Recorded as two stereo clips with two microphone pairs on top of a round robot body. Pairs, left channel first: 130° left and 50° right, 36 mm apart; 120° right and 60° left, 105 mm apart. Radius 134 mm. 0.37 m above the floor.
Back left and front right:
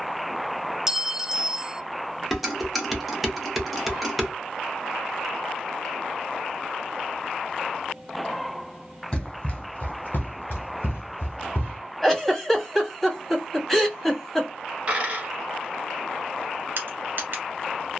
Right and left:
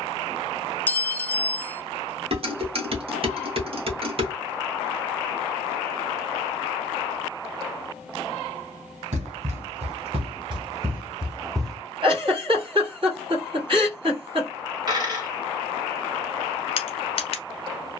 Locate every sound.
0.9 s a clink: 105° right, 0.5 m
2.3 s dishes clattering: 35° left, 1.1 m
9.1 s running footsteps: 65° left, 1.1 m; by 11.8 s 155° left, 0.9 m
12.0 s a giggle: 45° left, 1.8 m
14.9 s a dropped coin: 5° left, 1.1 m
16.8 s crushing: 85° right, 0.6 m